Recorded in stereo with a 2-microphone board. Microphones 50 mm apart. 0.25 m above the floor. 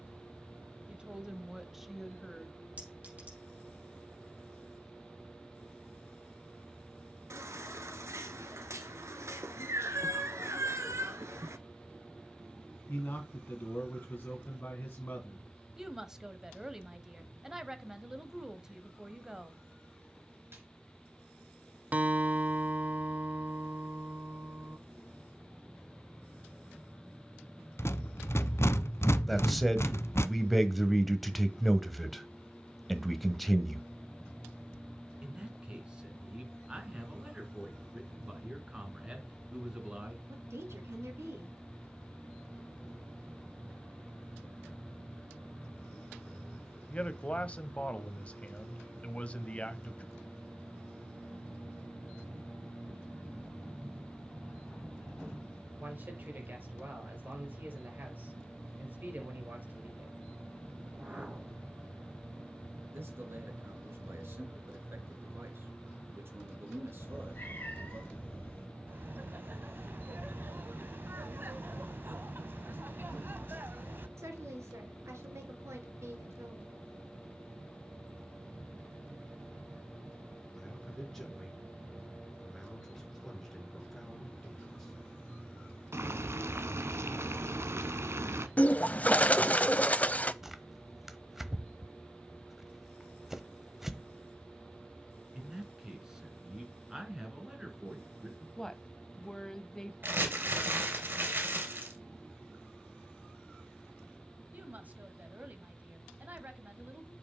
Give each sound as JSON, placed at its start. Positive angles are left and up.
{"t": 0.9, "sound": "a woman speaking", "side_deg": -25, "distance_m": 1.0}
{"t": 2.8, "sound": "a clink", "side_deg": -35, "distance_m": 5.0}
{"t": 7.3, "sound": "a baby crying", "side_deg": -70, "distance_m": 1.3}
{"t": 12.9, "sound": "a man speaking", "side_deg": 40, "distance_m": 1.8}
{"t": 15.8, "sound": "a woman speaking", "side_deg": -10, "distance_m": 1.0}
{"t": 20.5, "sound": "a snare drum", "side_deg": -50, "distance_m": 3.5}
{"t": 21.9, "sound": "a guitar", "side_deg": -35, "distance_m": 0.7}
{"t": 27.8, "sound": "a rattle", "side_deg": 60, "distance_m": 0.7}
{"t": 29.3, "sound": "a man speaking", "side_deg": 0, "distance_m": 1.3}
{"t": 35.2, "sound": "a man speaking", "side_deg": -20, "distance_m": 3.0}
{"t": 40.3, "sound": "a woman speaking", "side_deg": -65, "distance_m": 3.0}
{"t": 46.9, "sound": "a man speaking", "side_deg": 25, "distance_m": 1.0}
{"t": 55.8, "sound": "a man speaking", "side_deg": -40, "distance_m": 4.0}
{"t": 60.9, "sound": "a whoosh", "side_deg": -30, "distance_m": 4.0}
{"t": 62.9, "sound": "a man speaking", "side_deg": -55, "distance_m": 3.0}
{"t": 67.0, "sound": "a cat meowing", "side_deg": 45, "distance_m": 3.0}
{"t": 68.9, "sound": "laughter", "side_deg": -45, "distance_m": 1.3}
{"t": 74.2, "sound": "a woman speaking", "side_deg": -65, "distance_m": 3.0}
{"t": 80.5, "sound": "a man speaking", "side_deg": 5, "distance_m": 4.5}
{"t": 85.9, "sound": "boiling", "side_deg": -60, "distance_m": 1.0}
{"t": 88.6, "sound": "a bird", "side_deg": 30, "distance_m": 0.5}
{"t": 90.4, "sound": "tearing paper", "side_deg": -5, "distance_m": 1.0}
{"t": 95.3, "sound": "a man speaking", "side_deg": -10, "distance_m": 3.5}
{"t": 98.6, "sound": "a woman speaking", "side_deg": 10, "distance_m": 1.1}
{"t": 100.0, "sound": "crumpling", "side_deg": -45, "distance_m": 3.5}
{"t": 104.5, "sound": "a woman speaking", "side_deg": -35, "distance_m": 1.3}